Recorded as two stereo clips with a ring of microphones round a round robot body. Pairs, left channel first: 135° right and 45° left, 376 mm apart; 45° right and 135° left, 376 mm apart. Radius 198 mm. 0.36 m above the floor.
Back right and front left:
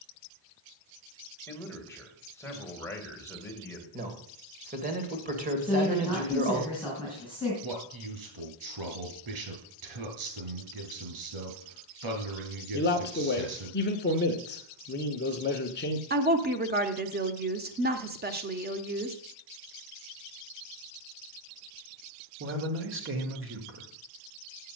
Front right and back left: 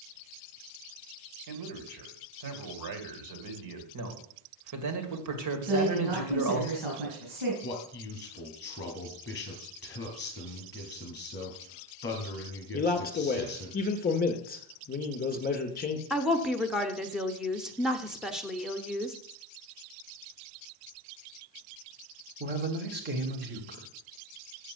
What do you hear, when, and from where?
1.5 s a man speaking: 145° left, 2.5 m
3.9 s a man speaking: 110° left, 2 m
5.7 s a woman speaking: 135° left, 3.5 m
7.6 s a man speaking: 15° left, 3.5 m
12.7 s a man speaking: 95° right, 1.4 m
16.1 s a woman speaking: 50° left, 1.2 m
22.4 s a man speaking: 85° left, 1.9 m